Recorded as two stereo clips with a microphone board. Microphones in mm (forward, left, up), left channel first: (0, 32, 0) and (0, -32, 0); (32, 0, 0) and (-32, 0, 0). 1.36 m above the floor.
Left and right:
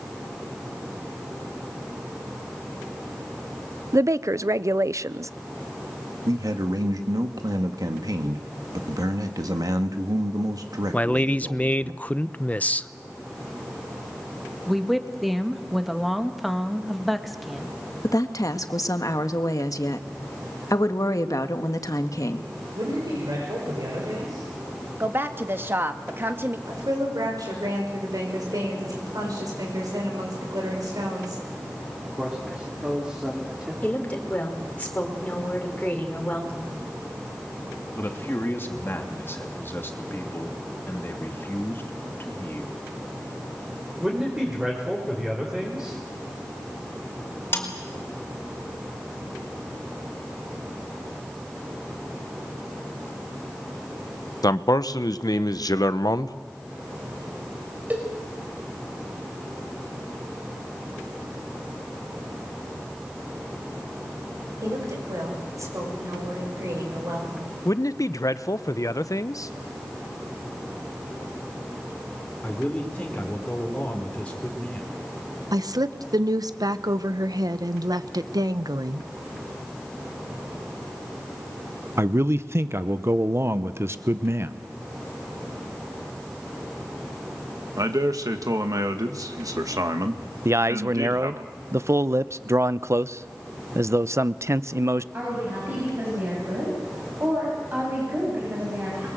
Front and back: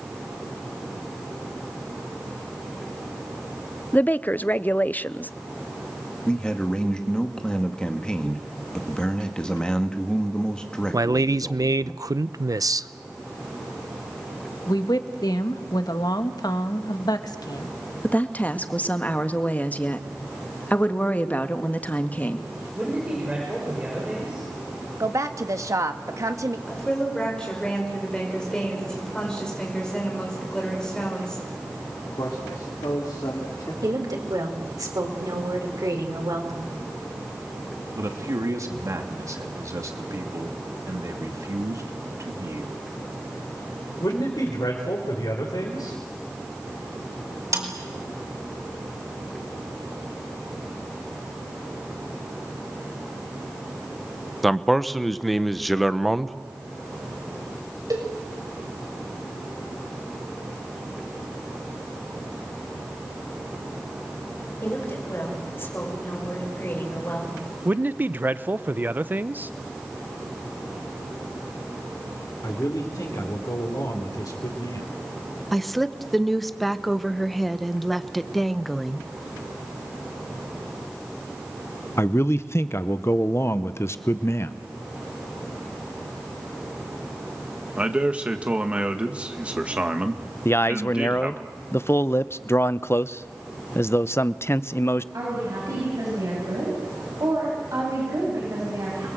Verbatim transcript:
The Baker's regulations. We had arranged no plan of campaign, but the Baronet is a man to whom the most direct... My lady's maid couldn't miss. We whipped them with a long thong of buckskin. But that task was some hours away as yet. I would worry about it when the time came. Wouldn't it be dreadful for the other things? Go back to the shop, but come to me. A thrill of rapture ran through the Baker's veins as he plunged his fingers in amongst the glittering stones. Of course, I suppose... Um, he looked at Will, spoke no word of greeting or welcome. But a furious madness had possessed the people, and they refused to yield. Wouldn't it be dreadful for the other things? Some person whose name is Gillermont. He looked at Will, spoke no word of greeting or welcome. Wouldn't it be dreadful for the other things? I really think I will go along with this good man. I slipped the noose back over her head and left it dangling. I really think I will go along with this good man. I dare say Ptolemy did see Sir Simon. The eyes were narrowed, the full lips drawn close, as though some tense emotion... Are we happy because we are good? Or are we good because we are happy?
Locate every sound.
3.9 s a woman speaking: 60° right, 0.5 m
6.2 s a man speaking: 75° right, 1.7 m
10.9 s a man speaking: 155° left, 0.7 m
14.7 s a woman speaking: straight ahead, 1.9 m
18.0 s a woman speaking: 65° left, 1.6 m
22.8 s a man speaking: 105° right, 6.5 m
25.0 s a woman speaking: 145° right, 1.7 m
26.7 s a woman speaking: 80° right, 6 m
32.1 s a man speaking: 10° right, 3.5 m
33.8 s a woman speaking: 160° left, 4.5 m
38.0 s a man speaking: 145° left, 3 m
44.0 s a man speaking: 10° right, 5 m
47.5 s a snare drum: 145° left, 4.5 m
54.4 s a man speaking: 90° left, 1.0 m
57.9 s a cowbell: 155° right, 6 m
64.6 s a woman speaking: 55° right, 7.5 m
67.7 s a man speaking: 120° left, 0.8 m
72.4 s a man speaking: 20° left, 3.5 m
75.5 s a woman speaking: 90° right, 1.0 m
82.0 s a man speaking: 45° right, 1.0 m
87.8 s a man speaking: 110° right, 2 m
90.5 s a man speaking: 50° right, 0.6 m
95.1 s a woman speaking: 145° right, 7.5 m